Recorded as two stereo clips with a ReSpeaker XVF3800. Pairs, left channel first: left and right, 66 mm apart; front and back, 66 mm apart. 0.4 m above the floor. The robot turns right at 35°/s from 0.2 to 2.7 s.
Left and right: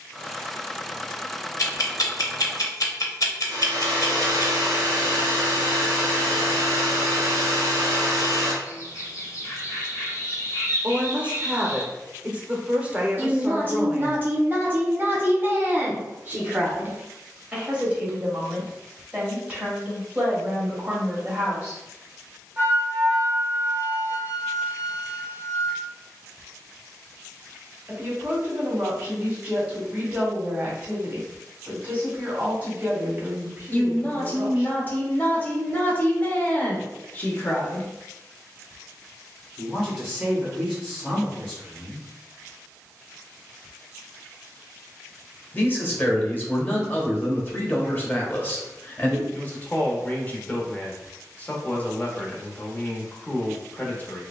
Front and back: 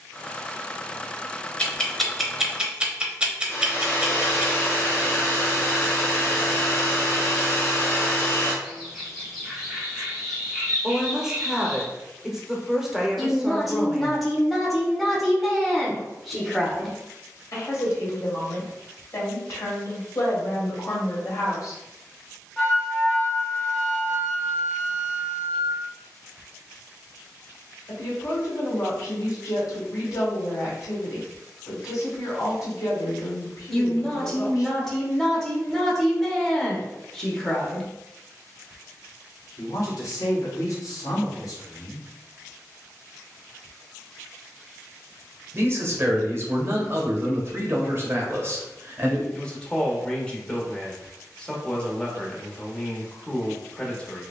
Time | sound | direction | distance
1.6 | ticking | 70° left | 0.7 m
3.5 | a hair dryer | 55° right | 1.7 m
8.6 | a bird | 95° left | 1.4 m
10.8 | a woman speaking | 110° right | 0.8 m
13.2 | a woman speaking | 90° right | 1.3 m
17.5 | a woman speaking | 25° right | 1.6 m
22.6 | a flute | 65° right | 1.3 m
27.9 | a woman speaking | 25° right | 1.8 m
33.7 | a woman speaking | 75° left | 0.9 m
39.6 | a woman speaking | 15° right | 1.9 m
45.5 | a man speaking | 145° left | 1.2 m
49.3 | a man speaking | 55° left | 0.9 m